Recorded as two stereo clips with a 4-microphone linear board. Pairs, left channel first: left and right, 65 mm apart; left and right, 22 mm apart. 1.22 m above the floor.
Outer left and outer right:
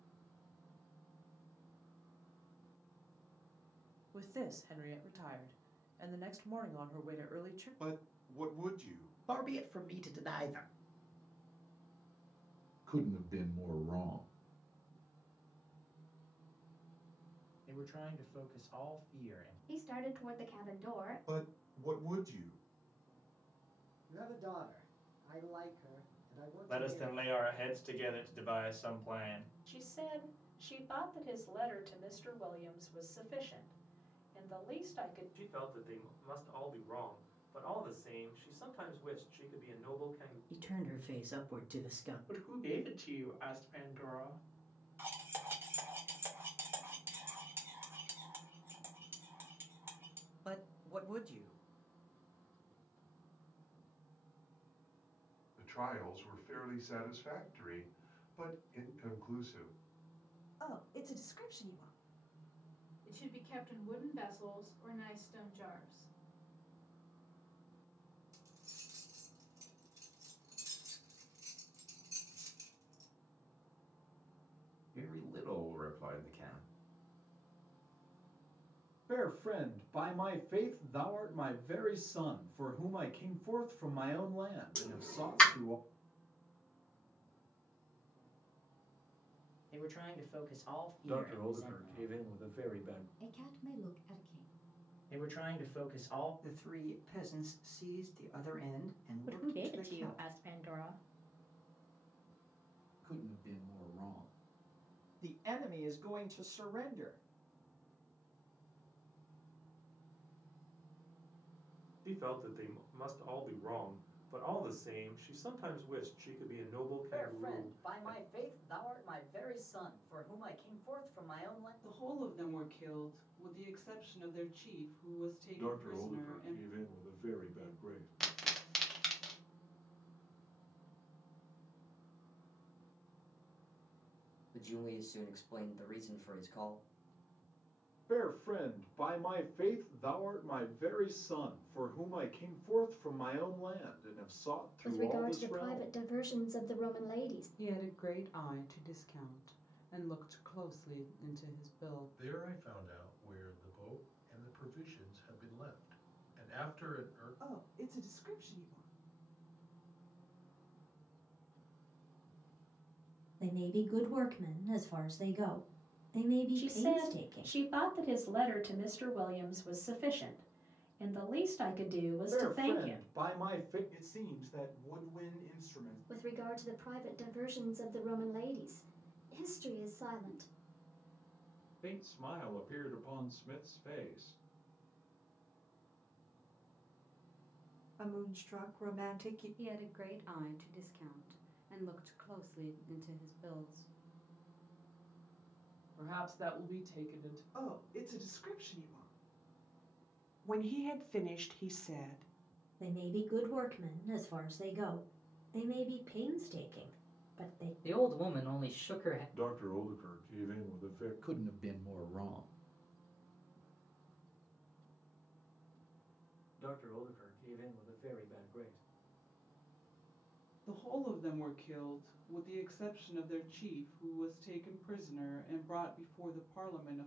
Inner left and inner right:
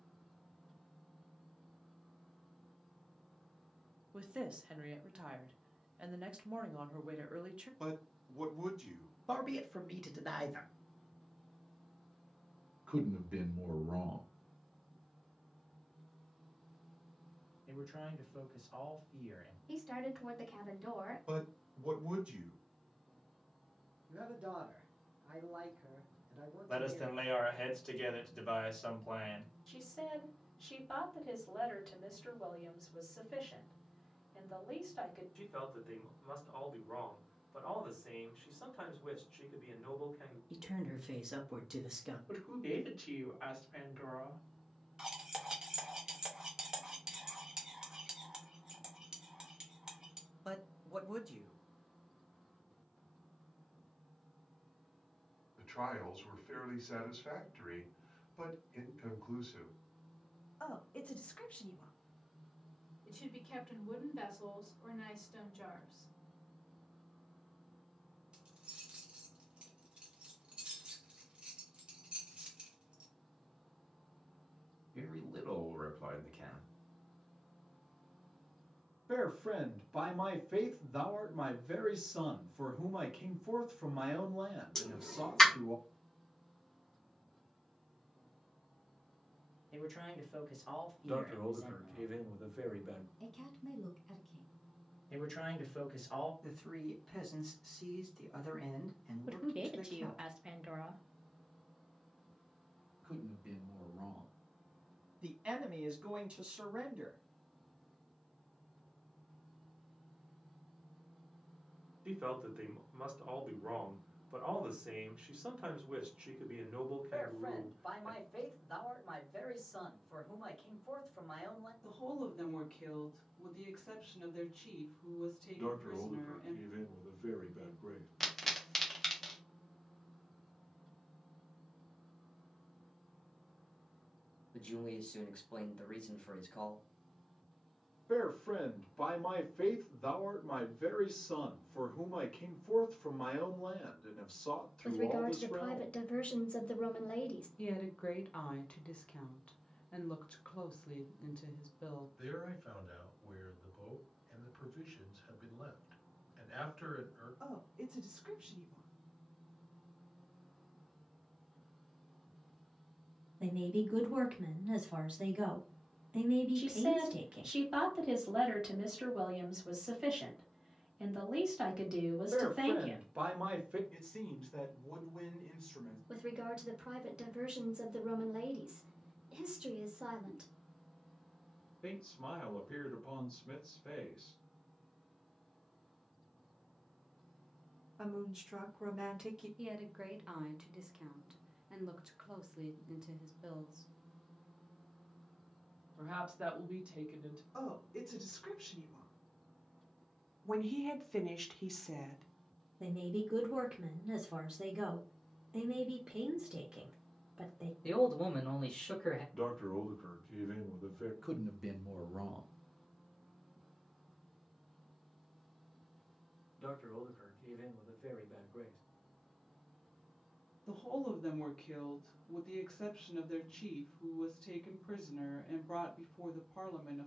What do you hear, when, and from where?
4.1 s a woman speaking: 50° right (ahead or behind), 0.6 m
7.8 s a man speaking: 15° right (ahead or behind), 0.6 m
9.3 s a man speaking: 5° right (ahead or behind), 0.5 m
12.9 s a man speaking: 70° right (ahead or behind), 0.9 m
17.7 s a man speaking: 10° right (ahead or behind), 1.9 m
19.7 s a woman speaking: 10° right (ahead or behind), 1.8 m
21.3 s a man speaking: 65° right (ahead or behind), 1.0 m
24.1 s a man speaking: 85° right, 0.6 m
26.7 s a man speaking: 20° left (ahead or behind), 1.3 m
29.7 s a woman speaking: 10° left (ahead or behind), 1.7 m
35.4 s a man speaking: 30° left (ahead or behind), 1.4 m
40.5 s a man speaking: 25° right (ahead or behind), 0.8 m
42.3 s a woman speaking: centre (ahead or behind), 1.8 m
45.0 s cutlery clinking: 35° right (ahead or behind), 0.6 m
50.5 s a man speaking: 15° right (ahead or behind), 0.5 m
55.6 s a man speaking: 25° left (ahead or behind), 1.6 m
60.6 s a woman speaking: 75° left (ahead or behind), 0.6 m
63.0 s a woman speaking: 20° left (ahead or behind), 1.6 m
68.3 s keys jangling: 60° right (ahead or behind), 0.9 m
74.9 s a man speaking: 40° right (ahead or behind), 1.2 m
79.1 s a man speaking: 25° right (ahead or behind), 1.4 m
84.8 s a pop: 20° left (ahead or behind), 1.0 m
89.7 s a man speaking: 5° left (ahead or behind), 1.0 m
91.0 s a man speaking: 25° right (ahead or behind), 0.7 m
93.2 s a woman speaking: 10° left (ahead or behind), 0.9 m
95.1 s a man speaking: 25° left (ahead or behind), 1.3 m
96.4 s a man speaking: 10° left (ahead or behind), 1.0 m
99.3 s a woman speaking: 35° right (ahead or behind), 0.6 m
103.0 s a man speaking: 60° right (ahead or behind), 1.2 m
105.2 s a man speaking: 65° right (ahead or behind), 0.9 m
112.0 s a man speaking: 65° right (ahead or behind), 1.0 m
117.1 s a man speaking: 10° right (ahead or behind), 1.7 m
121.8 s a woman speaking: 15° left (ahead or behind), 1.7 m
125.6 s a man speaking: 20° left (ahead or behind), 1.0 m
128.2 s a pop: 5° left (ahead or behind), 0.7 m
134.5 s a man speaking: 60° left (ahead or behind), 0.9 m
138.1 s a man speaking: 25° left (ahead or behind), 1.6 m
144.8 s a woman speaking: 80° left, 0.6 m
147.6 s a woman speaking: 65° left (ahead or behind), 0.7 m
152.2 s a man speaking: 5° right (ahead or behind), 1.9 m
157.4 s a woman speaking: 45° right (ahead or behind), 1.2 m
163.4 s a woman speaking: 75° right (ahead or behind), 1.0 m
166.6 s a woman speaking: 30° right (ahead or behind), 1.3 m
172.3 s a man speaking: 65° right (ahead or behind), 0.7 m
173.9 s a man speaking: 45° left (ahead or behind), 0.7 m
176.1 s a woman speaking: 40° right (ahead or behind), 0.8 m
181.8 s a man speaking: 30° left (ahead or behind), 1.1 m
188.0 s a woman speaking: 30° right (ahead or behind), 1.0 m
189.6 s a woman speaking: 30° right (ahead or behind), 0.6 m
196.0 s a woman speaking: 65° right (ahead or behind), 0.9 m
197.5 s a woman speaking: 20° left (ahead or behind), 1.2 m
200.4 s a woman speaking: 10° left (ahead or behind), 0.5 m
202.8 s a woman speaking: 45° right (ahead or behind), 0.6 m
207.8 s a man speaking: 30° left (ahead or behind), 1.1 m
209.3 s a man speaking: 5° left (ahead or behind), 0.7 m
211.2 s a man speaking: 5° right (ahead or behind), 0.6 m
216.6 s a man speaking: 35° left (ahead or behind), 1.4 m
220.7 s a woman speaking: 20° left (ahead or behind), 0.6 m